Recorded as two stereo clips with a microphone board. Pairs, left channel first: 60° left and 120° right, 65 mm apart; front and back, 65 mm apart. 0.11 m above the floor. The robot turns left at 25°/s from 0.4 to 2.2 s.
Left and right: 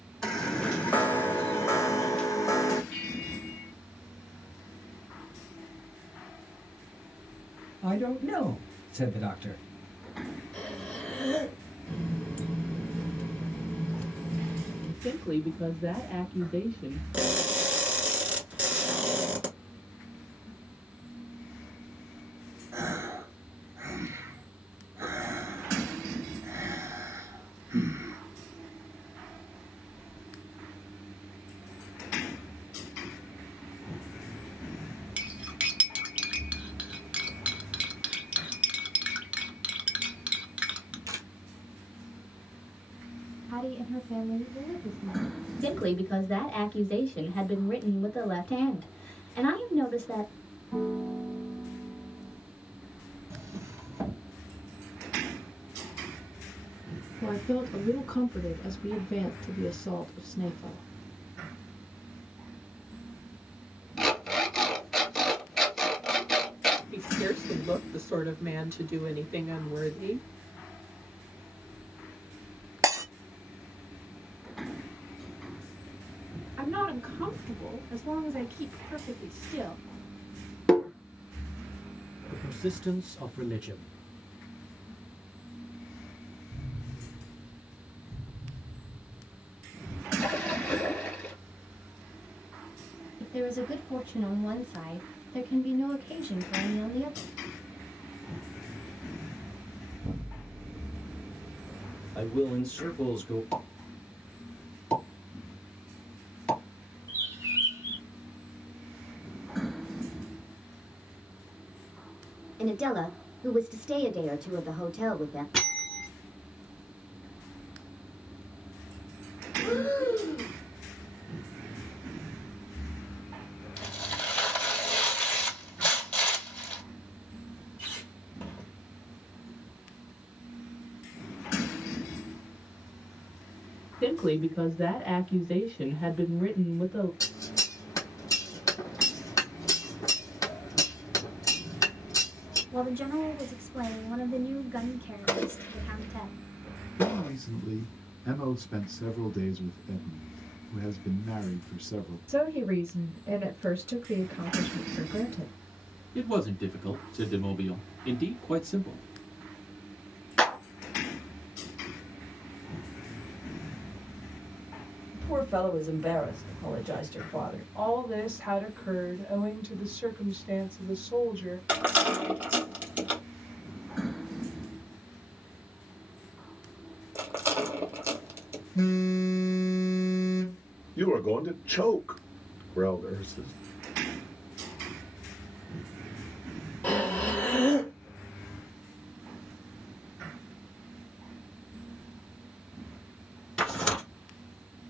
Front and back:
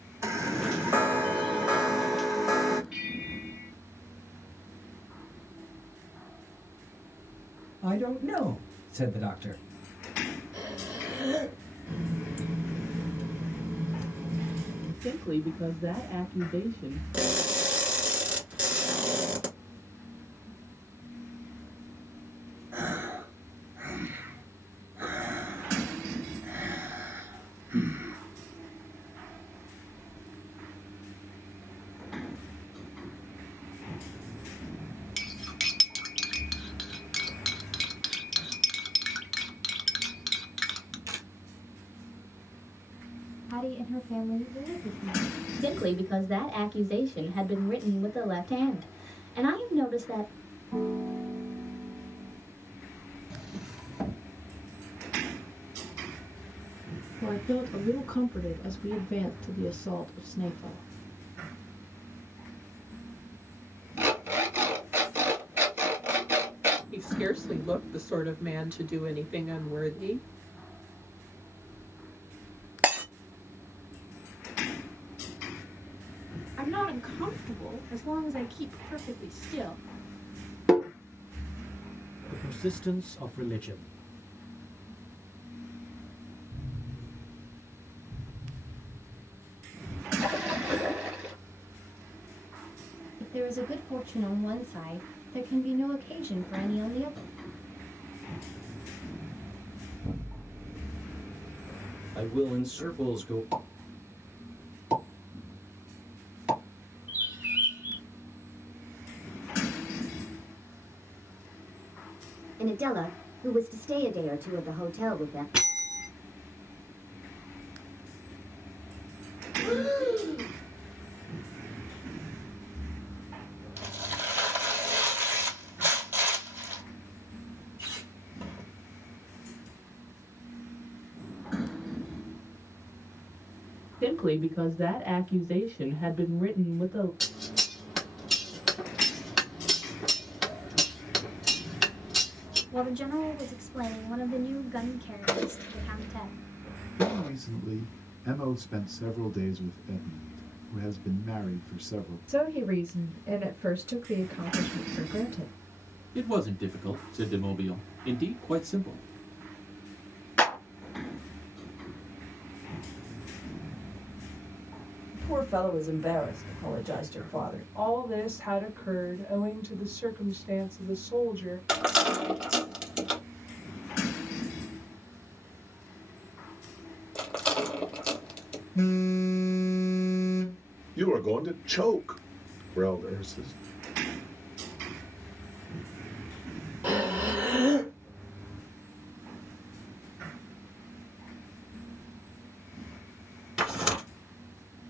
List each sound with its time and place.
0.2 s a chime: 140° left, 0.9 m; by 2.8 s 95° left, 0.9 m
2.9 s a bell: 120° left, 1.7 m
7.8 s a man speaking: 175° right, 1.9 m
10.5 s breathing: 120° left, 1.5 m
11.9 s a running tap: 120° left, 1.6 m
15.0 s a woman speaking: 165° left, 1.6 m
17.1 s crushing: 150° right, 1.2 m
22.7 s a gasp: 140° right, 0.6 m
35.2 s cutlery clinking: 80° right, 0.7 m
41.1 s a camera shutter: 150° right, 0.6 m
43.5 s a woman speaking: 45° right, 1.7 m
45.6 s a woman speaking: 105° left, 1.7 m
50.7 s a piano: 130° left, 1.7 m
53.3 s a drawer: 100° right, 0.8 m
57.2 s a woman speaking: 5° left, 1.2 m
64.0 s an alarm clock: 145° left, 0.9 m
66.9 s a woman speaking: 130° right, 1.4 m
72.8 s breaking glass: 120° right, 0.6 m
76.6 s a woman speaking: 100° right, 1.3 m
80.7 s tapping: 120° left, 1.1 m
82.3 s a man speaking: 55° right, 1.3 m
86.5 s an explosion: 145° right, 2 m
90.1 s a splash: 115° left, 1.9 m
93.2 s a woman speaking: 170° right, 1.9 m
99.9 s an explosion: 130° right, 1.0 m
102.2 s a man speaking: 110° left, 1.6 m
103.5 s a pop: 120° left, 1.9 m
107.1 s a bird: 130° right, 0.9 m
112.6 s a woman speaking: 165° left, 1.3 m
115.5 s a bell: 135° left, 1.7 m
119.6 s breathing: 85° left, 1.2 m
123.8 s tearing paper: 130° left, 1.3 m
127.8 s a squeak: 130° left, 1.2 m
134.0 s a woman speaking: 175° left, 1.8 m
137.2 s scissors: 90° left, 0.8 m
142.7 s a woman speaking: 115° right, 1.2 m
145.3 s an explosion: 40° left, 0.8 m
147.0 s a man speaking: 115° left, 1.4 m
152.3 s a woman speaking: 150° right, 1.9 m
156.2 s a man speaking: 115° left, 1.3 m
160.4 s a clap: 5° left, 1.4 m
165.1 s a woman speaking: 165° right, 1.8 m
167.8 s a woman speaking: 175° right, 1.6 m
171.7 s a rattle: 120° right, 1.2 m
177.2 s a rattle: 75° right, 0.7 m
178.8 s a phone buzzing: 40° left, 0.7 m
181.0 s a man speaking: 85° left, 1.2 m
186.8 s breathing: 125° left, 1.1 m
193.6 s tearing paper: 115° left, 1.7 m